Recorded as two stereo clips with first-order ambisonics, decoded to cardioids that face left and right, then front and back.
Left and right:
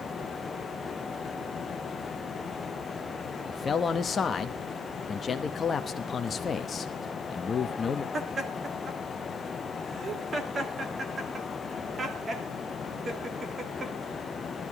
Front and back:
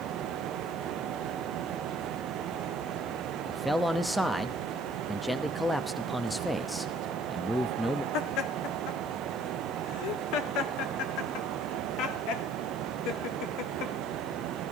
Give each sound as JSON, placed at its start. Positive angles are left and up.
{"t": 3.5, "sound": "a man speaking", "azimuth_deg": 90, "distance_m": 0.8}
{"t": 8.1, "sound": "laughter", "azimuth_deg": -15, "distance_m": 1.9}